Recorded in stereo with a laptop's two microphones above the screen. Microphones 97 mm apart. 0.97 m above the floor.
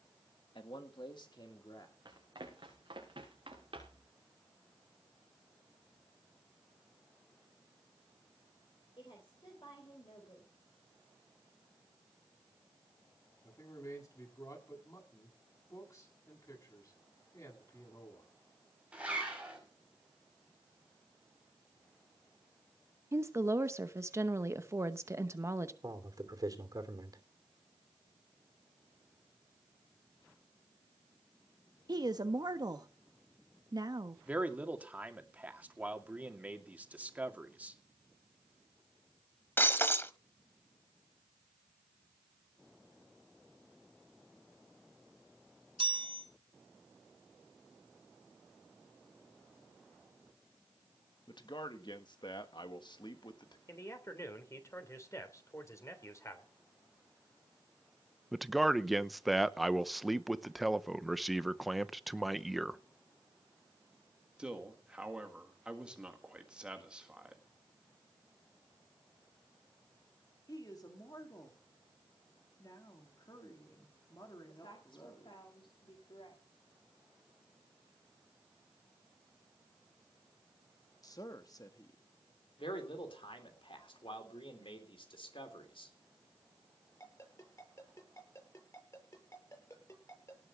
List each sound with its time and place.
0.6 s a man speaking: 65° left (ahead or behind), 1.6 m; by 1.9 s 45° left (ahead or behind), 3 m
2.0 s running footsteps: 50° right (ahead or behind), 5 m; by 4.1 s 80° right, 5.5 m
9.0 s a woman speaking: 55° left (ahead or behind), 4 m
13.4 s a man speaking: 40° left (ahead or behind), 9 m
18.9 s a zipper: 15° right (ahead or behind), 5 m
23.1 s a woman speaking: 30° right (ahead or behind), 0.9 m
25.8 s a man speaking: 40° right (ahead or behind), 3 m
31.9 s a woman speaking: 45° right (ahead or behind), 1.2 m
34.3 s a man speaking: 15° right (ahead or behind), 2.5 m
39.6 s breaking glass: 25° left (ahead or behind), 0.8 m
45.8 s a chime: 70° right (ahead or behind), 3.5 m
51.3 s a man speaking: 55° left (ahead or behind), 1.4 m
53.7 s a man speaking: 35° left (ahead or behind), 3 m
58.3 s a man speaking: centre (ahead or behind), 0.7 m
64.4 s a man speaking: 10° right (ahead or behind), 1.8 m
70.5 s a woman speaking: 45° left (ahead or behind), 2.5 m
74.5 s a woman speaking: 65° left (ahead or behind), 2.5 m
81.0 s a man speaking: 45° left (ahead or behind), 1.5 m
82.6 s a man speaking: 75° left (ahead or behind), 3.5 m
87.0 s a ringtone: 35° left (ahead or behind), 8.5 m